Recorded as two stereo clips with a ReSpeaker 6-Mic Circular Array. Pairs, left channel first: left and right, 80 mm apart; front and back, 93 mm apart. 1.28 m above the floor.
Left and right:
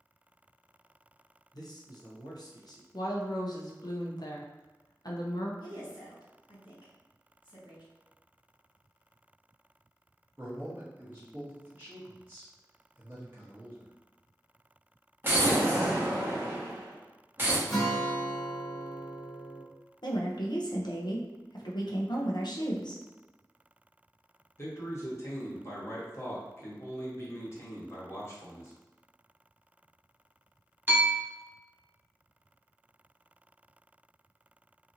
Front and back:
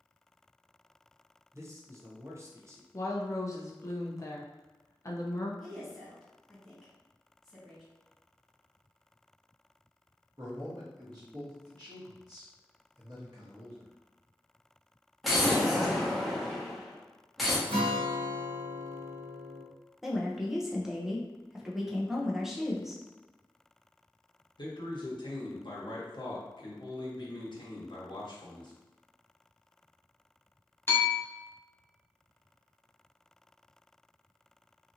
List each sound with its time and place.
1.5 s a man speaking: 120° left, 0.7 m
2.9 s a woman speaking: 55° left, 0.7 m
5.6 s a woman speaking: 90° left, 1.6 m
10.4 s a man speaking: 145° right, 0.8 m
15.2 s an explosion: 90° right, 0.7 m
17.7 s a guitar: 175° left, 1.0 m
20.0 s a woman speaking: 95° left, 0.6 m
24.6 s a man speaking: 35° left, 1.0 m
30.9 s a bell: 45° right, 0.8 m